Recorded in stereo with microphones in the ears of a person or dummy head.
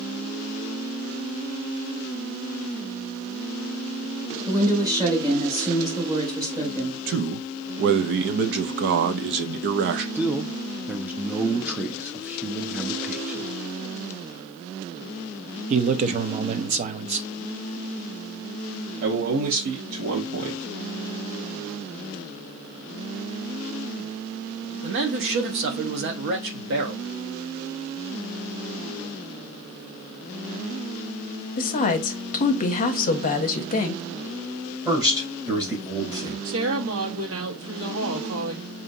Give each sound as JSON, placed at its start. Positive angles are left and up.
{"t": 4.5, "sound": "a woman speaking", "side_deg": -15, "distance_m": 2.0}
{"t": 7.1, "sound": "a man speaking", "side_deg": -60, "distance_m": 0.5}
{"t": 10.2, "sound": "a man speaking", "side_deg": -5, "distance_m": 0.5}
{"t": 15.7, "sound": "a man speaking", "side_deg": -40, "distance_m": 0.5}
{"t": 19.0, "sound": "a man speaking", "side_deg": -70, "distance_m": 1.0}
{"t": 24.8, "sound": "a man speaking", "side_deg": -55, "distance_m": 0.8}
{"t": 31.6, "sound": "a woman speaking", "side_deg": 40, "distance_m": 0.7}
{"t": 34.9, "sound": "a man speaking", "side_deg": -15, "distance_m": 3.0}
{"t": 36.5, "sound": "a woman speaking", "side_deg": -75, "distance_m": 1.4}